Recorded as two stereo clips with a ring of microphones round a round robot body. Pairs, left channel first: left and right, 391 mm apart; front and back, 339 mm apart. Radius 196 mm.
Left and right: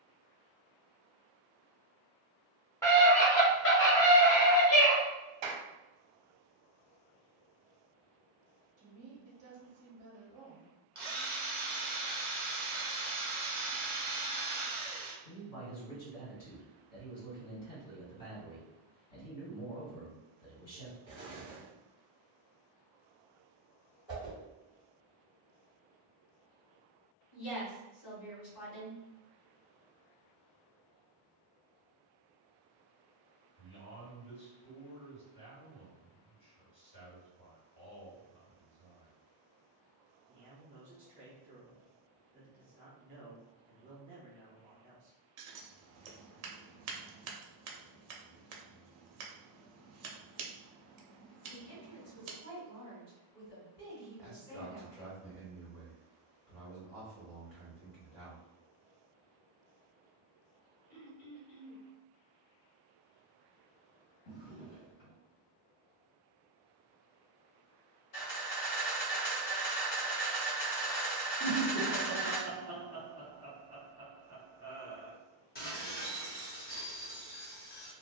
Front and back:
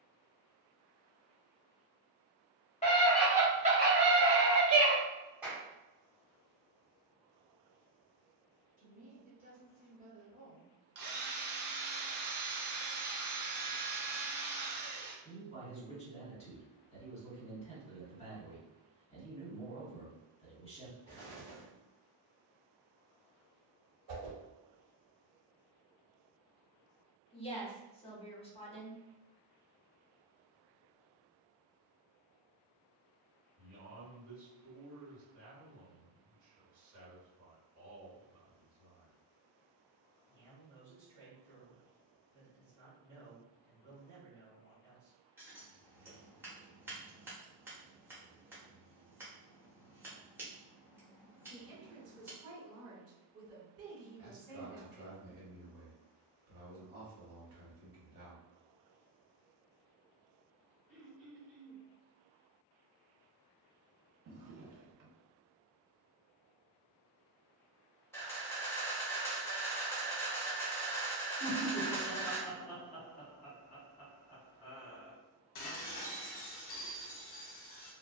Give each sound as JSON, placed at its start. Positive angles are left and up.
{"t": 2.8, "sound": "a scream", "azimuth_deg": 20, "distance_m": 0.7}
{"t": 5.4, "sound": "a clap", "azimuth_deg": -95, "distance_m": 0.6}
{"t": 8.8, "sound": "a woman speaking", "azimuth_deg": -140, "distance_m": 0.7}
{"t": 10.9, "sound": "a drill", "azimuth_deg": -155, "distance_m": 1.0}
{"t": 15.2, "sound": "a man speaking", "azimuth_deg": 70, "distance_m": 1.8}
{"t": 21.1, "sound": "an explosion", "azimuth_deg": -50, "distance_m": 1.3}
{"t": 24.1, "sound": "a whoosh", "azimuth_deg": -170, "distance_m": 1.1}
{"t": 27.3, "sound": "a woman speaking", "azimuth_deg": 70, "distance_m": 1.1}
{"t": 33.6, "sound": "a man speaking", "azimuth_deg": 140, "distance_m": 1.7}
{"t": 40.3, "sound": "a man speaking", "azimuth_deg": -155, "distance_m": 1.1}
{"t": 45.4, "sound": "scissors", "azimuth_deg": -100, "distance_m": 0.6}
{"t": 51.5, "sound": "a woman speaking", "azimuth_deg": 140, "distance_m": 1.7}
{"t": 54.2, "sound": "a man speaking", "azimuth_deg": 175, "distance_m": 1.5}
{"t": 60.9, "sound": "throat clearing", "azimuth_deg": 120, "distance_m": 1.6}
{"t": 64.2, "sound": "a drawer", "azimuth_deg": 125, "distance_m": 1.7}
{"t": 68.1, "sound": "a camera shutter", "azimuth_deg": 80, "distance_m": 1.1}
{"t": 71.4, "sound": "laughter", "azimuth_deg": -20, "distance_m": 1.2}
{"t": 75.5, "sound": "dishes clattering", "azimuth_deg": 25, "distance_m": 0.7}